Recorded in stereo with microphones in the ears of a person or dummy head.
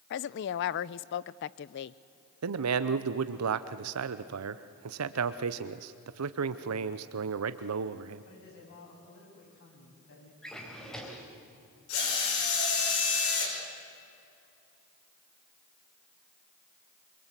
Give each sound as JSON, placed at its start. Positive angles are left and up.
{"t": 0.1, "sound": "a woman speaking", "side_deg": 45, "distance_m": 0.5}
{"t": 2.4, "sound": "a man speaking", "side_deg": -80, "distance_m": 0.8}
{"t": 8.2, "sound": "a man speaking", "side_deg": 65, "distance_m": 8.0}
{"t": 10.4, "sound": "a drawer", "side_deg": 5, "distance_m": 3.0}
{"t": 11.9, "sound": "a drill", "side_deg": 75, "distance_m": 6.0}